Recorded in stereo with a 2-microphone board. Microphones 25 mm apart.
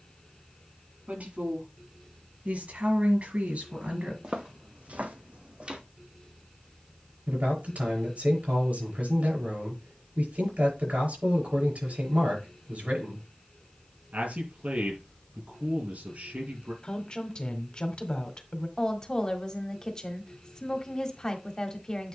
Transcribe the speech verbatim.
twenty-four. These towering trees were under... At about the time that Saint Paul was imprisoned at Rome, we think that the Gospel according to Saint Mark was written. As he played, the coolness of shady brick... Help jumped in, jumped about. Old Toller was in the kitchen, smoking his pipe without appearing to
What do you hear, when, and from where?
1.1 s a woman speaking: 70° right (ahead or behind), 6.5 m
2.5 s a woman speaking: 65° right (ahead or behind), 4.5 m
4.2 s footsteps: 50° right (ahead or behind), 1.7 m; by 5.8 s 35° right (ahead or behind), 1.1 m
7.3 s a man speaking: 75° right (ahead or behind), 6 m
14.1 s a man speaking: 65° right (ahead or behind), 5 m
16.8 s a woman speaking: 40° left (ahead or behind), 1.7 m
18.8 s a woman speaking: 30° left (ahead or behind), 1.6 m